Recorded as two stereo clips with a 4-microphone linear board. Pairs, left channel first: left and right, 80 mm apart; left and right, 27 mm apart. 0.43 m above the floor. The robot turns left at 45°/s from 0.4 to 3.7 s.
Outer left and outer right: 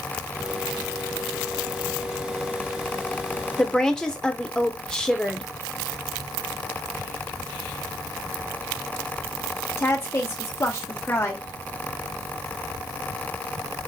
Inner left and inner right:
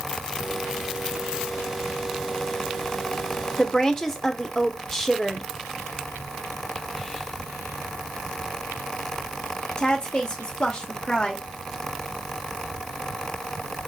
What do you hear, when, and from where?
3.6 s a woman speaking: 10° left (ahead or behind), 0.8 m
9.8 s a woman speaking: 35° left (ahead or behind), 1.5 m